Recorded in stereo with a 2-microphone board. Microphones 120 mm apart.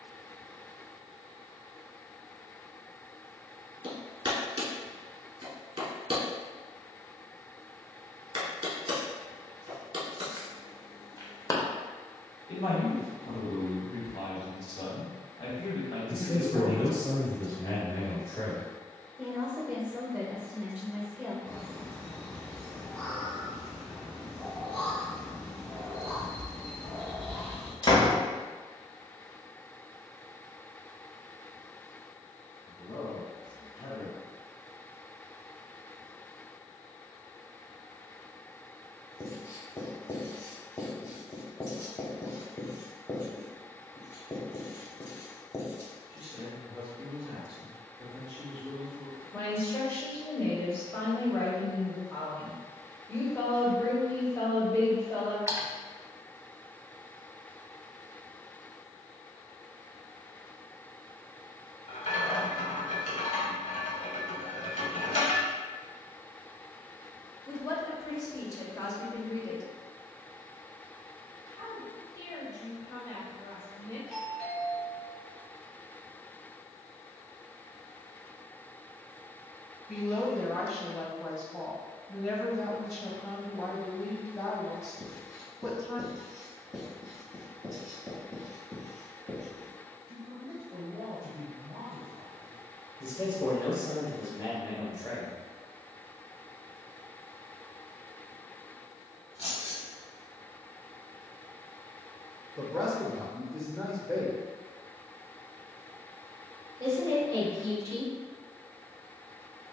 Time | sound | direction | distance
3.8 | hammering | 45° right (ahead or behind) | 1.0 m
10.4 | an alarm | 30° left (ahead or behind) | 0.7 m
12.5 | a man speaking | 55° left (ahead or behind) | 1.7 m
16.1 | a man speaking | 25° left (ahead or behind) | 1.7 m
19.2 | a woman speaking | 10° right (ahead or behind) | 0.9 m
21.5 | laughter | 10° left (ahead or behind) | 1.6 m
27.8 | a door slam | 40° left (ahead or behind) | 1.0 m
32.7 | a man speaking | 40° left (ahead or behind) | 1.7 m
39.2 | writing | 30° left (ahead or behind) | 0.8 m
46.1 | a man speaking | 10° right (ahead or behind) | 1.1 m
49.3 | a woman speaking | 20° left (ahead or behind) | 1.6 m
55.5 | a splash | 25° right (ahead or behind) | 0.6 m
61.9 | a rattle | 70° left (ahead or behind) | 0.7 m
67.5 | a woman speaking | 30° left (ahead or behind) | 1.0 m
71.5 | a woman speaking | 25° left (ahead or behind) | 1.4 m
74.1 | a doorbell | 5° left (ahead or behind) | 1.8 m
79.9 | a woman speaking | 30° left (ahead or behind) | 1.5 m
85.0 | writing | 5° right (ahead or behind) | 1.9 m
90.1 | a man speaking | 45° right (ahead or behind) | 1.2 m
93.0 | a man speaking | 30° left (ahead or behind) | 1.2 m
99.4 | keys jangling | 60° left (ahead or behind) | 1.4 m
102.6 | a man speaking | 5° left (ahead or behind) | 0.8 m
106.8 | a woman speaking | 30° right (ahead or behind) | 1.2 m